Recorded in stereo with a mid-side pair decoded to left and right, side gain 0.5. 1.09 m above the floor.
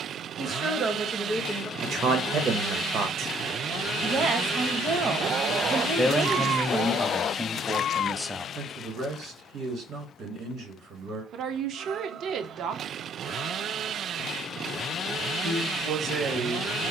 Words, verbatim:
You showed over to the briefing room. Tried Eddington, but... Yes, I will. Baron Henry Lever came forth from the south. And for the rest, he has not been injured from work. But are you sure it did, Doc? He was a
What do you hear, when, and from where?
0.4 s a woman speaking: 55° right, 1.1 m; by 1.7 s 30° left, 0.6 m
1.8 s a man speaking: 60° right, 0.9 m
4.0 s a woman speaking: 50° right, 0.9 m
6.0 s a man speaking: 15° left, 0.6 m
8.6 s a man speaking: 65° right, 2 m
11.3 s a woman speaking: 60° right, 0.5 m
15.4 s a man speaking: 50° right, 0.9 m